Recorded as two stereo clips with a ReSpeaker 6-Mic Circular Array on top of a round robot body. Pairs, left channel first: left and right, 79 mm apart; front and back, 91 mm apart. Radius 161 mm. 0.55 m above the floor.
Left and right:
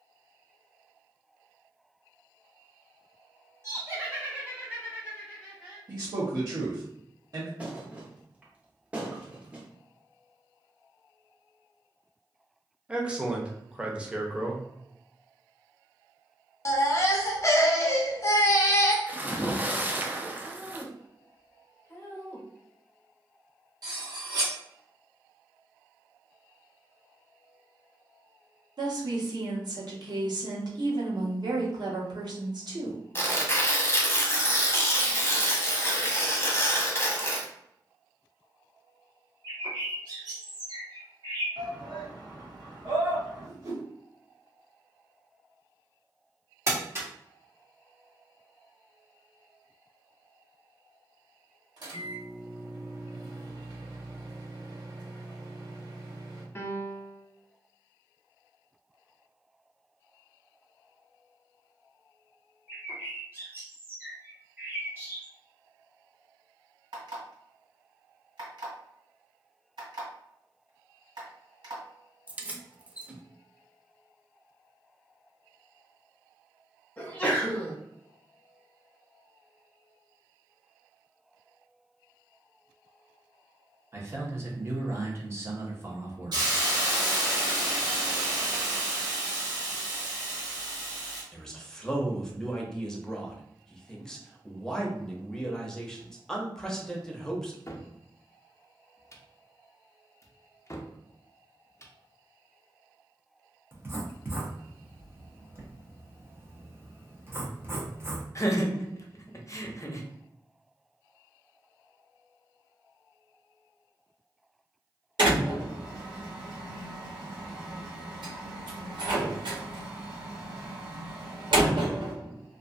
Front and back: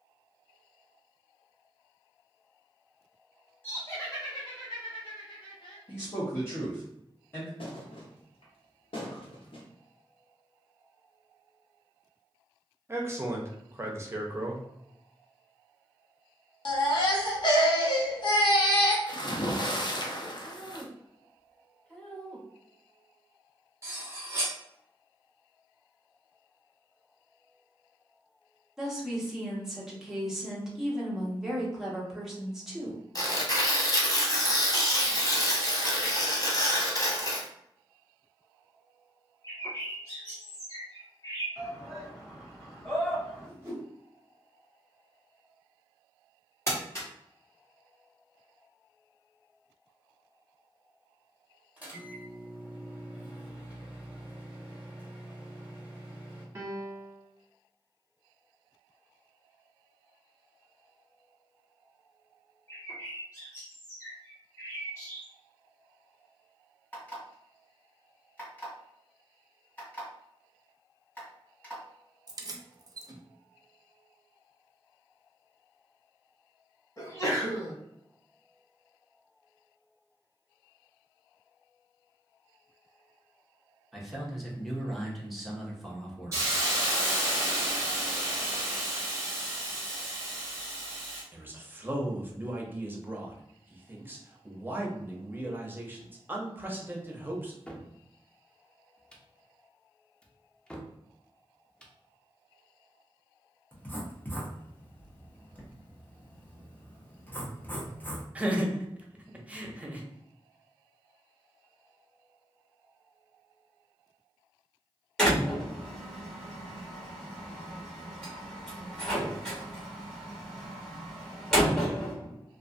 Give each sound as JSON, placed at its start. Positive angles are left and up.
{"t": 3.6, "sound": "laughter", "azimuth_deg": -55, "distance_m": 1.1}
{"t": 5.9, "sound": "a man speaking", "azimuth_deg": -60, "distance_m": 1.0}
{"t": 7.6, "sound": "a thud", "azimuth_deg": -15, "distance_m": 0.8}
{"t": 12.9, "sound": "a man speaking", "azimuth_deg": -155, "distance_m": 0.8}
{"t": 16.6, "sound": "a baby crying", "azimuth_deg": 35, "distance_m": 0.6}
{"t": 19.1, "sound": "a splash", "azimuth_deg": -25, "distance_m": 0.6}
{"t": 20.4, "sound": "a woman speaking", "azimuth_deg": 65, "distance_m": 1.1}
{"t": 23.8, "sound": "cutlery clinking", "azimuth_deg": -120, "distance_m": 1.0}
{"t": 28.8, "sound": "a woman speaking", "azimuth_deg": -95, "distance_m": 1.2}
{"t": 33.1, "sound": "tearing paper", "azimuth_deg": 35, "distance_m": 1.0}
{"t": 39.4, "sound": "a bird", "azimuth_deg": -55, "distance_m": 1.2}
{"t": 41.6, "sound": "a shout", "azimuth_deg": -90, "distance_m": 1.7}
{"t": 43.4, "sound": "a whoosh", "azimuth_deg": -125, "distance_m": 1.2}
{"t": 46.7, "sound": "crumpling", "azimuth_deg": -50, "distance_m": 1.6}
{"t": 51.8, "sound": "a microwave", "azimuth_deg": -105, "distance_m": 1.5}
{"t": 56.5, "sound": "a piano", "azimuth_deg": 135, "distance_m": 0.8}
{"t": 62.7, "sound": "a bird", "azimuth_deg": -40, "distance_m": 1.6}
{"t": 66.9, "sound": "an alarm clock", "azimuth_deg": -70, "distance_m": 2.0}
{"t": 72.3, "sound": "keys jangling", "azimuth_deg": -155, "distance_m": 0.6}
{"t": 77.0, "sound": "a sneeze", "azimuth_deg": 25, "distance_m": 1.3}
{"t": 83.9, "sound": "a man speaking", "azimuth_deg": -90, "distance_m": 1.1}
{"t": 86.3, "sound": "a hiss", "azimuth_deg": -125, "distance_m": 1.1}
{"t": 91.3, "sound": "a man speaking", "azimuth_deg": 160, "distance_m": 0.8}
{"t": 97.7, "sound": "a cupboard door", "azimuth_deg": 75, "distance_m": 0.7}
{"t": 103.7, "sound": "writing", "azimuth_deg": -55, "distance_m": 1.0}
{"t": 108.3, "sound": "laughter", "azimuth_deg": 110, "distance_m": 0.7}
{"t": 115.2, "sound": "a door slam", "azimuth_deg": -85, "distance_m": 1.5}